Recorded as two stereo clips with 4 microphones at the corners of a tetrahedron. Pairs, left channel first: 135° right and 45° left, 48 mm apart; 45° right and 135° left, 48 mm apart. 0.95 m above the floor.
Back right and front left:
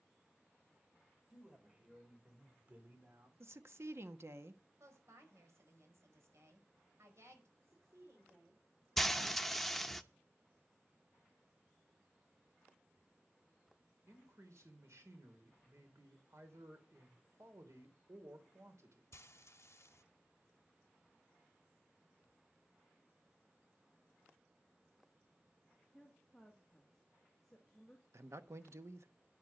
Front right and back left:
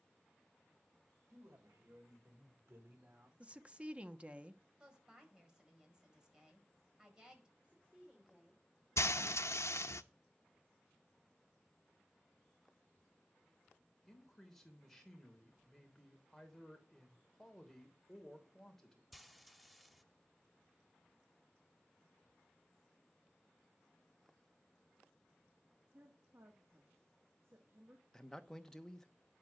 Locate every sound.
1.3 s a man speaking: 120° left, 5 m; by 3.3 s 85° left, 3 m
3.4 s a woman speaking: 70° left, 1.1 m
4.8 s a woman speaking: 60° left, 5 m
7.6 s a woman speaking: 65° left, 4 m
9.0 s frying: 50° right, 0.7 m
14.1 s a man speaking: 35° left, 3 m
19.1 s frying: 140° right, 0.8 m
25.9 s a woman speaking: 135° left, 2.0 m
28.1 s a man speaking: 35° left, 1.1 m